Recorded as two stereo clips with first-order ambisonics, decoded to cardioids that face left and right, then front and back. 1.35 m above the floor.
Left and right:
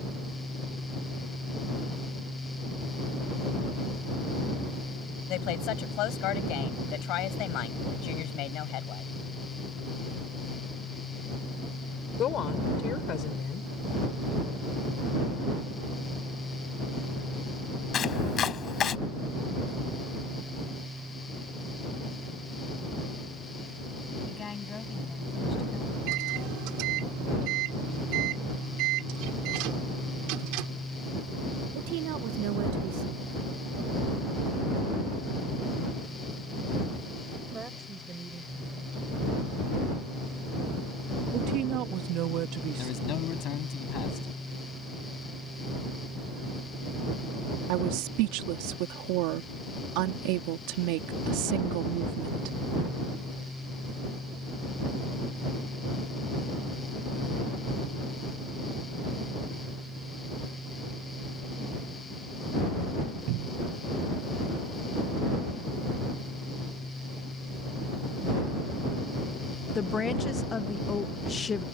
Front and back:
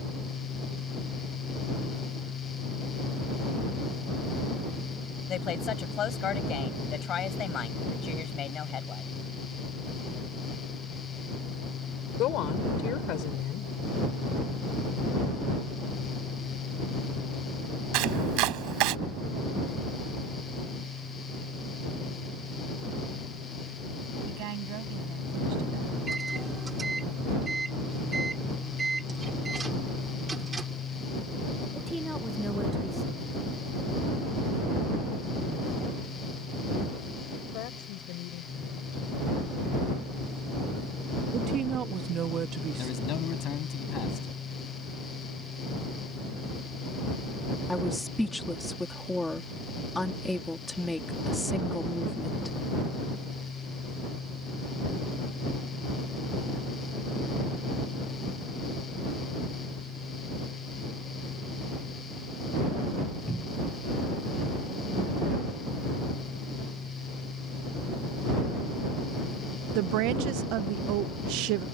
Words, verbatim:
They played such a close-guarded game that try as they might, the juniors made no headway. Go on to your cousin, then. The gang drove in and finished it. Bettina was nowhere to be seen. Bettina was nowhere to be seen. There is no return to the past. I was speechless with horror, unable to make a single movement. The branches of the oak shivered.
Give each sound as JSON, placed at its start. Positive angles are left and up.
{"t": 5.3, "sound": "a woman speaking", "azimuth_deg": 55}
{"t": 12.2, "sound": "a woman speaking", "azimuth_deg": 40}
{"t": 17.9, "sound": "chopping", "azimuth_deg": 150}
{"t": 24.2, "sound": "a woman speaking", "azimuth_deg": 160}
{"t": 25.9, "sound": "a microwave", "azimuth_deg": -105}
{"t": 31.8, "sound": "a woman speaking", "azimuth_deg": -95}
{"t": 37.5, "sound": "a woman speaking", "azimuth_deg": -20}
{"t": 41.3, "sound": "a woman speaking", "azimuth_deg": -125}
{"t": 42.8, "sound": "a man speaking", "azimuth_deg": 45}
{"t": 47.7, "sound": "a woman speaking", "azimuth_deg": -85}
{"t": 63.3, "sound": "a cupboard door", "azimuth_deg": -95}
{"t": 69.8, "sound": "a woman speaking", "azimuth_deg": 160}